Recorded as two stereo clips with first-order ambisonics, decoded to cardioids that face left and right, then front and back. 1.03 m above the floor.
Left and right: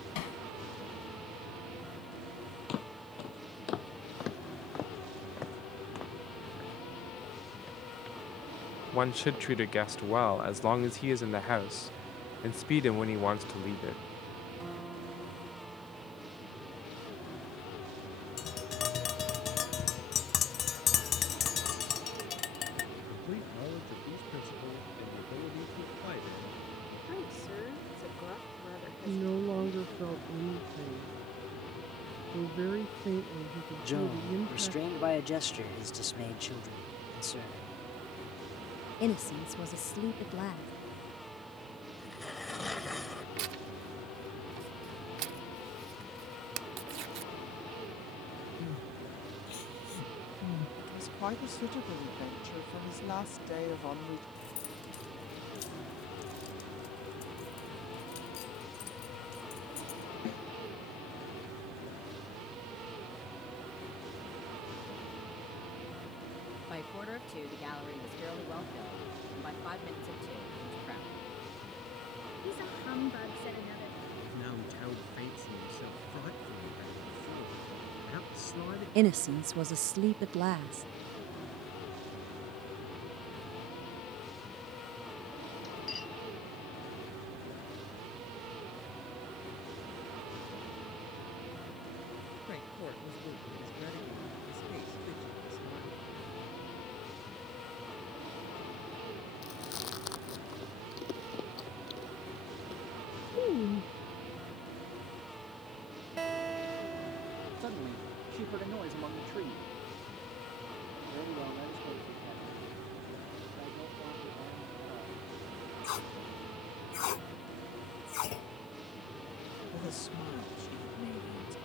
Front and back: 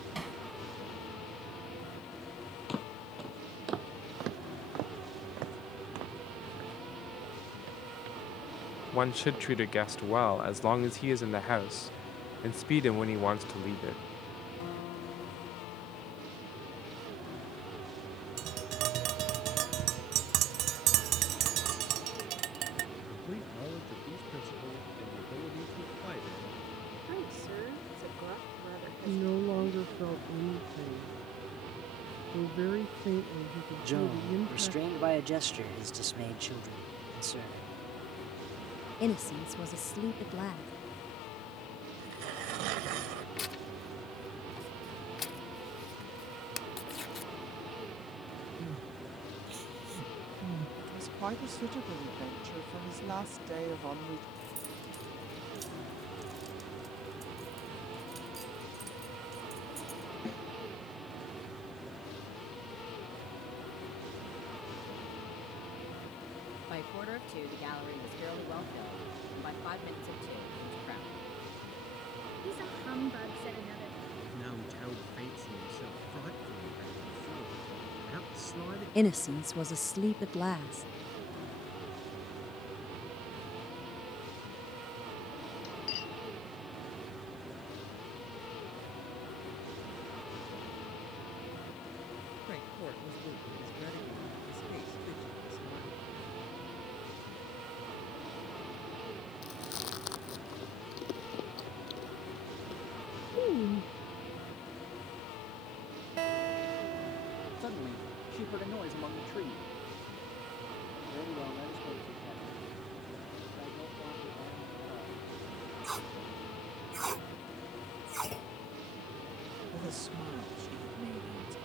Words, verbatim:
One should treat a guest well as long as he is in the house, and speed him when he wants to leave it. Complete knowledge of these principles and the ability to apply them. Thanks, sir. It's a gruff brother. He no longer felt anything. Though very faintly, he could feel the impact. Restrained by a gesture, his dismayed children concerned. Innocence was asleep at last. It was quite a suitable adventure for his last day of ennui. By a quarter of two, the gallery was fairly well filled, and by five minutes of two, it was crowded. He's a humbug, said another. Now he held fancy himself frightfully back and forth, out the slide. Innocence was asleep at last. Frank Court was working his gratitude, his face fidgeting, his smile. Suddenly, she heard a noise among the trees. Very well, let us go to the cabin. I don't want to harm at all. With a smile, she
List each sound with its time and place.
0.1 s hammering: 95° left
2.7 s footsteps: 65° left; by 9.4 s 170° left
8.9 s a man speaking: 45° left
14.6 s a guitar: 15° right
18.4 s tapping: 145° left
23.0 s a man speaking: 85° left
27.1 s a woman speaking: 155° left
29.1 s a woman speaking: 155° right
33.8 s a man speaking: 145° left
39.0 s a woman speaking: 50° left
42.0 s tearing paper: 170° left
43.4 s tearing paper: 65° right
48.6 s crying: 115° left
50.8 s a woman speaking: 115° left
54.4 s keys jangling: 105° left
60.2 s a snare drum: 75° left
66.7 s a woman speaking: 10° left
72.4 s a woman speaking: 120° left
74.1 s a man speaking: 95° left
79.0 s a woman speaking: 80° right
85.6 s cutlery clinking: 15° left
92.5 s a woman speaking: 40° left
99.4 s chewing: 40° left
106.2 s a guitar: 160° right
107.6 s a man speaking: 50° right
111.1 s a man speaking: 60° right
115.8 s tape being pulled: 100° left
118.2 s a clunk: 75° left
119.7 s a man speaking: 120° left